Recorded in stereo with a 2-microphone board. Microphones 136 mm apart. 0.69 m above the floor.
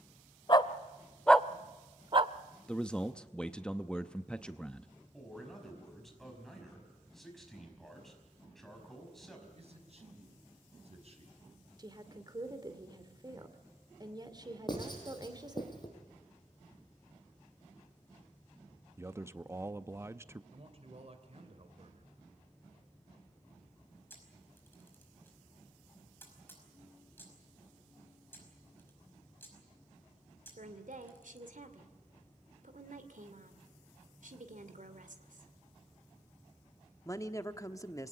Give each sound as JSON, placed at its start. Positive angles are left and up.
{"t": 0.5, "sound": "a dog barking", "side_deg": 35, "distance_m": 0.9}
{"t": 2.7, "sound": "a man speaking", "side_deg": 5, "distance_m": 0.6}
{"t": 5.1, "sound": "a man speaking", "side_deg": 0, "distance_m": 5.0}
{"t": 9.6, "sound": "a man speaking", "side_deg": -50, "distance_m": 5.0}
{"t": 11.8, "sound": "a woman speaking", "side_deg": -30, "distance_m": 2.0}
{"t": 14.7, "sound": "writing", "side_deg": 35, "distance_m": 4.5}
{"t": 19.0, "sound": "a man speaking", "side_deg": -20, "distance_m": 0.5}
{"t": 20.5, "sound": "a man speaking", "side_deg": -50, "distance_m": 2.5}
{"t": 24.1, "sound": "a camera shutter", "side_deg": 15, "distance_m": 5.0}
{"t": 30.6, "sound": "a woman speaking", "side_deg": -70, "distance_m": 2.5}
{"t": 37.0, "sound": "a woman speaking", "side_deg": 25, "distance_m": 1.1}